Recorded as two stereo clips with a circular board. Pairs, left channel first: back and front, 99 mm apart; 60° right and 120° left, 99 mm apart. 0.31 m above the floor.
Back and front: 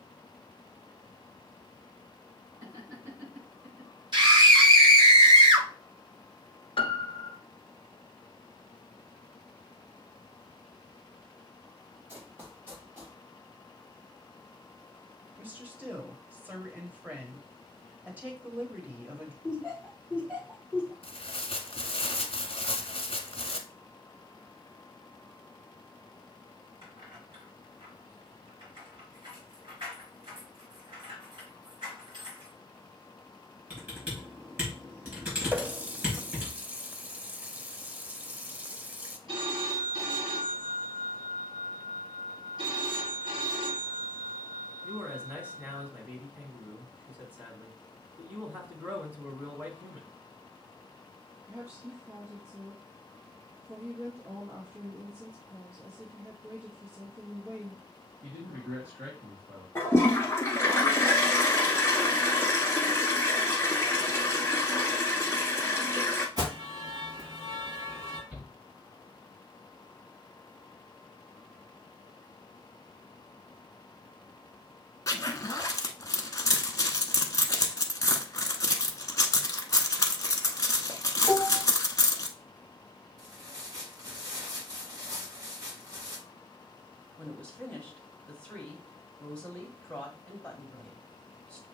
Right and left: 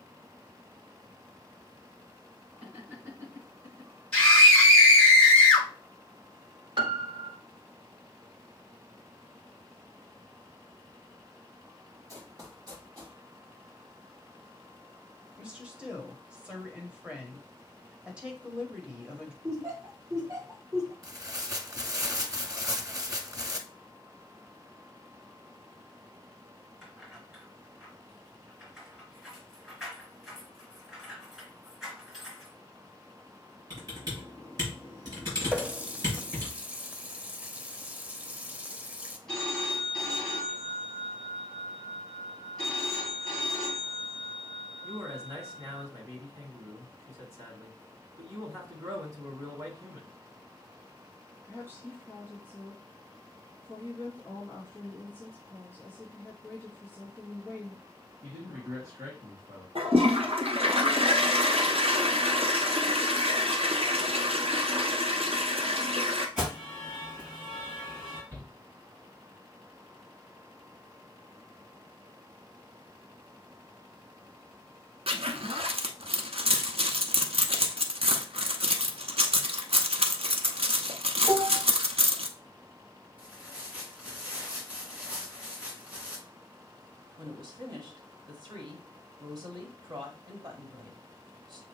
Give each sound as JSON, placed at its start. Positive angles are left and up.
{"t": 2.6, "sound": "laughter", "azimuth_deg": 50, "distance_m": 2.5}
{"t": 4.1, "sound": "a scream", "azimuth_deg": 15, "distance_m": 1.8}
{"t": 6.8, "sound": "a piano", "azimuth_deg": 155, "distance_m": 0.8}
{"t": 12.1, "sound": "running footsteps", "azimuth_deg": 65, "distance_m": 2.5}
{"t": 15.4, "sound": "a woman speaking", "azimuth_deg": 55, "distance_m": 1.2}
{"t": 19.4, "sound": "laughter", "azimuth_deg": 75, "distance_m": 2.0}
{"t": 21.0, "sound": "tearing paper", "azimuth_deg": 175, "distance_m": 0.9}
{"t": 26.8, "sound": "keys jangling", "azimuth_deg": 35, "distance_m": 3.0}
{"t": 33.7, "sound": "typing on a keyboard", "azimuth_deg": 70, "distance_m": 4.0}
{"t": 35.5, "sound": "a running tap", "azimuth_deg": 60, "distance_m": 0.6}
{"t": 39.3, "sound": "a phone ringing", "azimuth_deg": 25, "distance_m": 1.9}
{"t": 44.8, "sound": "a man speaking", "azimuth_deg": 70, "distance_m": 2.0}
{"t": 51.5, "sound": "a woman speaking", "azimuth_deg": 60, "distance_m": 2.5}
{"t": 58.2, "sound": "a man speaking", "azimuth_deg": 65, "distance_m": 2.0}
{"t": 59.8, "sound": "a toilet flushing", "azimuth_deg": 115, "distance_m": 1.1}
{"t": 66.4, "sound": "an alarm", "azimuth_deg": 40, "distance_m": 3.0}
{"t": 68.3, "sound": "a shout", "azimuth_deg": 70, "distance_m": 3.0}
{"t": 75.1, "sound": "a zipper", "azimuth_deg": 125, "distance_m": 0.7}
{"t": 81.3, "sound": "dishes clattering", "azimuth_deg": 75, "distance_m": 1.6}
{"t": 83.2, "sound": "tearing paper", "azimuth_deg": 45, "distance_m": 2.5}
{"t": 87.2, "sound": "a woman speaking", "azimuth_deg": 105, "distance_m": 1.8}